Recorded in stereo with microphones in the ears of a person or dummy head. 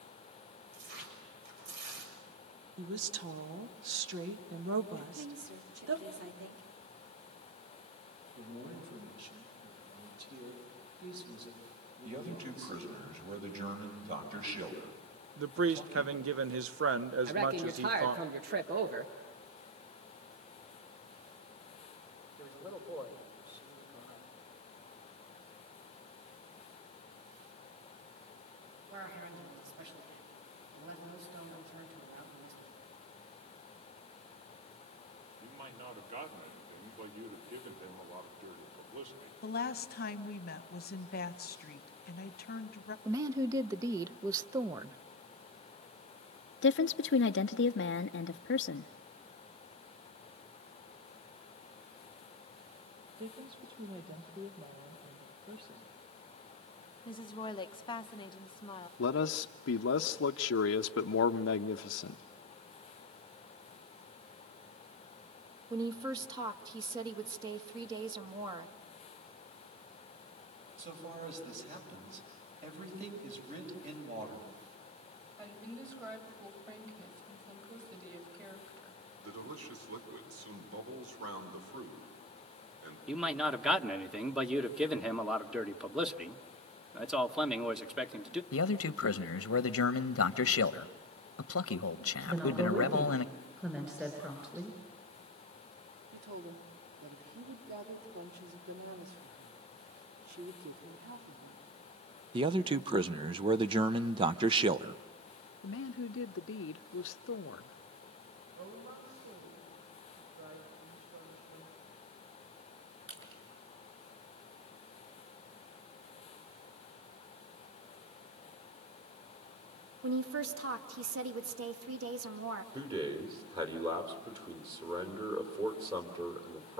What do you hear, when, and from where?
0.7 s tearing paper: 85° right, 6.5 m
2.8 s a woman speaking: 65° right (ahead or behind), 1.5 m
5.0 s a woman speaking: 55° right (ahead or behind), 3 m
8.3 s a man speaking: 60° right (ahead or behind), 10 m
12.0 s a man speaking: 45° right (ahead or behind), 5 m
15.4 s a man speaking: 70° right (ahead or behind), 0.6 m
17.3 s a man speaking: 50° right (ahead or behind), 1.2 m
22.4 s a man speaking: 10° right (ahead or behind), 3.5 m
28.9 s a man speaking: 70° right (ahead or behind), 8 m
35.4 s a man speaking: 45° right (ahead or behind), 3 m
39.4 s a woman speaking: 55° left (ahead or behind), 1.2 m
43.0 s a woman speaking: 15° right (ahead or behind), 0.5 m
46.6 s a woman speaking: 60° left (ahead or behind), 0.5 m
53.2 s a woman speaking: 25° right (ahead or behind), 1.3 m
57.0 s a woman speaking: 25° left (ahead or behind), 0.9 m
59.0 s a man speaking: 65° left (ahead or behind), 0.7 m
65.7 s a woman speaking: 25° right (ahead or behind), 1.3 m
70.8 s a man speaking: 45° right (ahead or behind), 7.5 m
75.4 s a woman speaking: 20° right (ahead or behind), 6 m
79.2 s a man speaking: 80° right, 5 m
83.1 s a man speaking: centre (ahead or behind), 1.0 m
88.5 s a man speaking: 75° left (ahead or behind), 0.9 m
92.2 s a woman speaking: 10° right (ahead or behind), 4.5 m
96.1 s a woman speaking: 55° right (ahead or behind), 2.5 m
102.3 s a man speaking: 25° right (ahead or behind), 0.6 m
105.6 s a woman speaking: 70° left (ahead or behind), 0.7 m
108.5 s a woman speaking: 70° right (ahead or behind), 4.5 m
113.1 s crushing: 35° right (ahead or behind), 6 m
120.0 s a woman speaking: 75° right (ahead or behind), 1.9 m
122.7 s a man speaking: 25° right (ahead or behind), 3 m